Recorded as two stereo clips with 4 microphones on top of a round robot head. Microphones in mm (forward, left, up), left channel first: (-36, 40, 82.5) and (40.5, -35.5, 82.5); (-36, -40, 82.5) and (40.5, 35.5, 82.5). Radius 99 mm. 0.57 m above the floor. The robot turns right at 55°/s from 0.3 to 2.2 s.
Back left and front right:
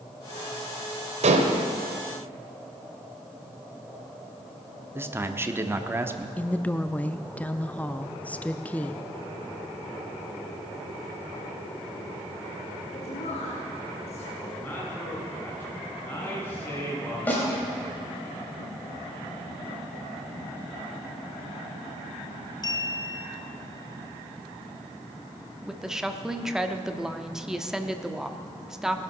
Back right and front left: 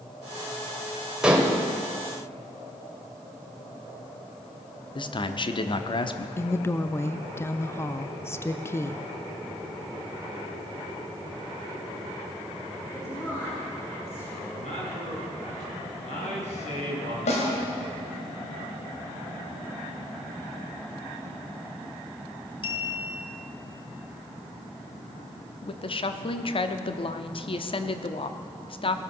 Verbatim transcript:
This time she did not grasp me. In the doorway down the hall stood Keith. With the shuffling tread of the blind, he ascended the wall, stopped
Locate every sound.
1.2 s dishes clattering: 40° right, 1.7 m; by 1.6 s 20° right, 1.7 m
5.0 s a man speaking: 110° right, 1.1 m
6.4 s a woman speaking: 165° right, 0.6 m
12.9 s a woman speaking: 160° left, 5.5 m
14.4 s a man speaking: 150° right, 5 m
17.3 s a snare drum: 150° right, 3.5 m
22.6 s a clink: 170° right, 1.8 m
25.6 s a woman speaking: 130° right, 1.0 m